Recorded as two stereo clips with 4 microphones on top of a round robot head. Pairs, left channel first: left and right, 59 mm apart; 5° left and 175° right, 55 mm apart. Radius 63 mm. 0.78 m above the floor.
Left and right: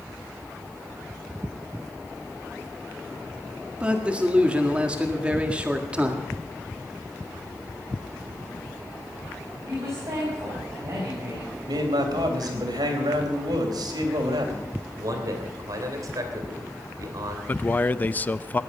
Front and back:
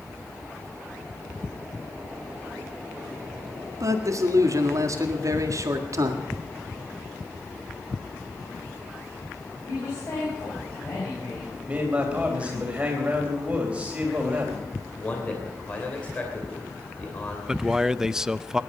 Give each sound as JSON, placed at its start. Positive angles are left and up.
{"t": 3.8, "sound": "a man speaking", "azimuth_deg": -160, "distance_m": 1.8}
{"t": 9.7, "sound": "a woman speaking", "azimuth_deg": -45, "distance_m": 6.5}
{"t": 11.7, "sound": "a man speaking", "azimuth_deg": -100, "distance_m": 3.5}
{"t": 15.0, "sound": "a man speaking", "azimuth_deg": -65, "distance_m": 3.0}
{"t": 17.5, "sound": "a man speaking", "azimuth_deg": 115, "distance_m": 0.5}